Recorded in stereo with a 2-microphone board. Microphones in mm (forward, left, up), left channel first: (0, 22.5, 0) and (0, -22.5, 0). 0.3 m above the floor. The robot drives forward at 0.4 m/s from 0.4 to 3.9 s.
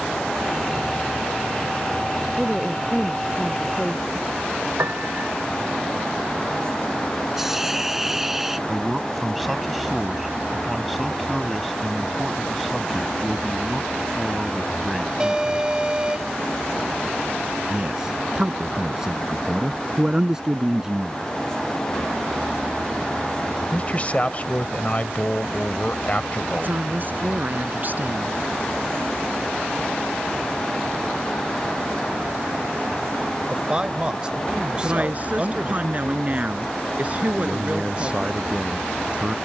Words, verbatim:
Put it in clean conversation. A work from such a source, upon so curious and important a subject, will be looked for with great interest. Yes, Cowper could have said the reporter, who had understood the engineer. Mister Sapsworth and I bowled over after all. So this theory, I understand. For five months, the yourself, what I insist upon knowing now is who was the real side again.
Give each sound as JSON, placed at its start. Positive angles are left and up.
{"t": 2.4, "sound": "a woman speaking", "side_deg": 10}
{"t": 4.8, "sound": "a piano", "side_deg": -50}
{"t": 7.4, "sound": "a hiss", "side_deg": -10}
{"t": 8.7, "sound": "a man speaking", "side_deg": 0}
{"t": 15.2, "sound": "an alarm", "side_deg": -20}
{"t": 17.7, "sound": "a man speaking", "side_deg": -15}
{"t": 23.7, "sound": "a man speaking", "side_deg": 35}
{"t": 26.5, "sound": "a woman speaking", "side_deg": -45}
{"t": 33.5, "sound": "a man speaking", "side_deg": -20}
{"t": 34.8, "sound": "a woman speaking", "side_deg": -35}
{"t": 37.4, "sound": "a man speaking", "side_deg": -25}